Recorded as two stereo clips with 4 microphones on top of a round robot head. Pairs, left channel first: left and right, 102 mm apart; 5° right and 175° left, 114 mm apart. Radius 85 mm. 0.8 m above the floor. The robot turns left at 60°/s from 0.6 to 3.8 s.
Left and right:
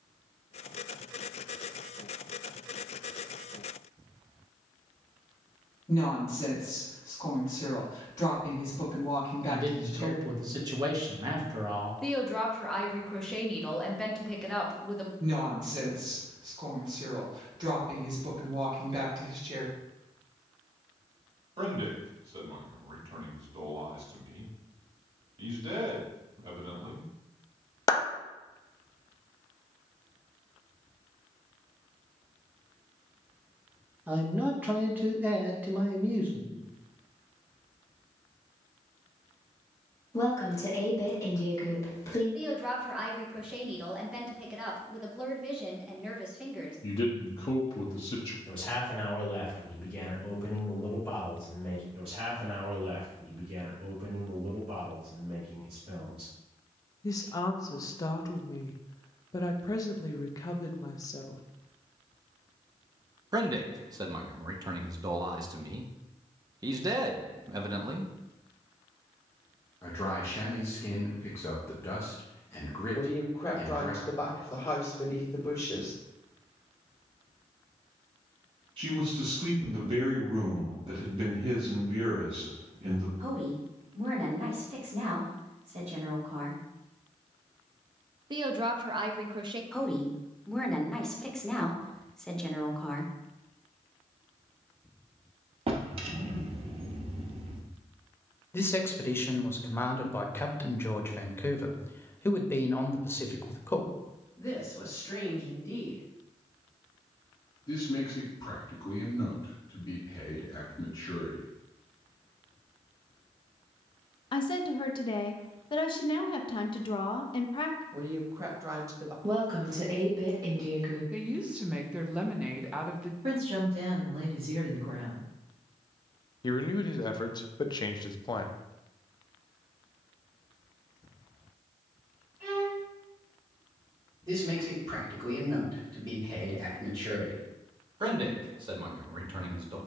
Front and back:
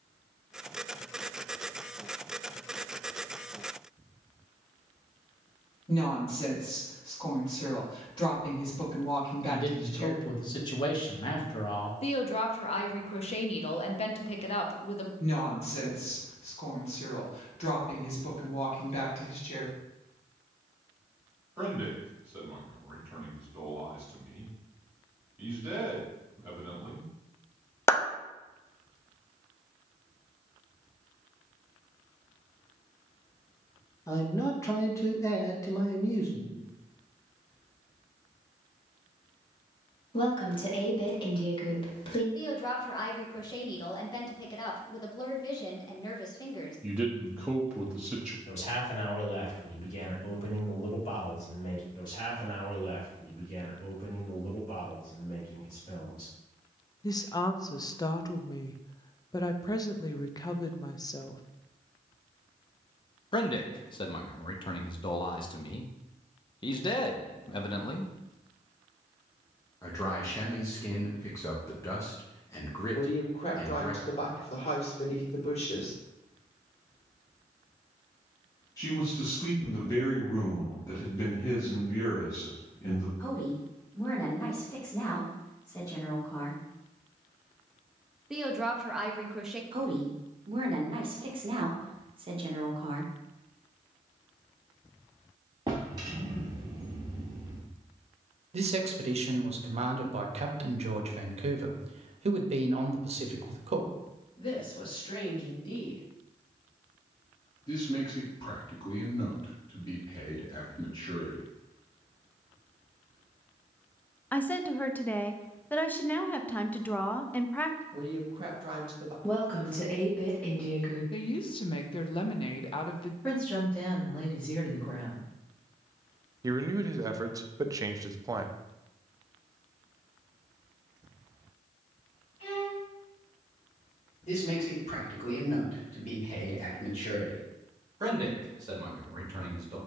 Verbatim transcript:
Nonsense, scorned Cyril, dropping his book and walking I back to his didn't chair. cope with the situation, after all. Theo dropped her ivory crochet needle and bent to pick it up with a Nonsense, scorned Cyril, dropping his book and walking back to his chair. Prendick, said Montgomery, turning his dull eyes to me. He's dead, evidently. I'm not trying to add to my amusement. Welcome to eight-Bit India Group. Please. Theo dropped her ivory crochet needle and bent to pick it up with a blurred vision and nervous fingers. You didn't cope with the situation. There was half an hour left. We began opening the little bottles and making. There was half an hour left. We began opening the little bottles and making his films. This answer startled me, but I presently recovered myself. Prendick, said Montgomery, turning his dull eyes to me. He's dead, evidently. A dry chamois skin picks up the dust and grit. William crept round to the back of the house beneath the bushes. She was to sleep in the very room that had been his and Vera's in the... Odie, we're in a nice fix now, said General Carr. Theo dropped her ivory crochet... Odie, we're in a nice fix now, said General Carr. This expedition was commanded by Captain George Vancouver, who had been on the Pacific with Cook. This was strange indeed. This makes it practically a note to be paid at maturity. I said to her today that I should now have time to draw and practice. William crept round to the back. Welcome to eight-Bit India Group. They used to make their lemonade out of the... Prince jumped down and laid his ear to the ground. He renewed his efforts, but changed his plan. This makes it practically a note to be paid at maturity. Prendick, said Montgomery, turning his dull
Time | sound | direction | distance
5.9 | a woman speaking | 25° left | 1.8 m
9.5 | a man speaking | 50° right | 0.8 m
12.0 | a woman speaking | 5° left | 0.8 m
15.2 | a woman speaking | 40° right | 1.5 m
21.6 | a man speaking | 110° right | 2 m
27.9 | a clap | 55° left | 0.7 m
34.1 | a man speaking | 35° right | 1.1 m
40.1 | a woman speaking | 30° left | 1.6 m
42.3 | a woman speaking | 15° right | 1.0 m
46.8 | a man speaking | 95° left | 0.8 m
48.5 | a man speaking | 10° left | 2.0 m
51.9 | a man speaking | 60° right | 2.0 m
57.0 | a woman speaking | 45° left | 0.5 m
63.3 | a man speaking | 45° right | 0.5 m
69.8 | a man speaking | 40° left | 0.9 m
72.9 | a woman speaking | 20° left | 2 m
78.8 | a man speaking | 65° right | 1.2 m
83.2 | a woman speaking | 70° right | 2.5 m
88.3 | a woman speaking | 100° right | 0.7 m
89.7 | a woman speaking | 175° left | 0.9 m
95.7 | a drawer | 120° right | 0.7 m
98.5 | a man speaking | 155° left | 0.8 m
104.4 | a woman speaking | 30° left | 1.7 m
107.7 | a man speaking | 40° left | 2 m
114.3 | a woman speaking | 65° left | 0.5 m
117.9 | a woman speaking | 145° right | 1.3 m
119.2 | a woman speaking | 75° right | 0.9 m
121.1 | a woman speaking | 15° right | 0.5 m
123.2 | a woman speaking | 85° right | 1.6 m
126.4 | a man speaking | 120° left | 0.5 m
132.4 | a violin | 30° right | 2 m
134.3 | a man speaking | 30° right | 2 m
138.0 | a man speaking | 125° right | 1.4 m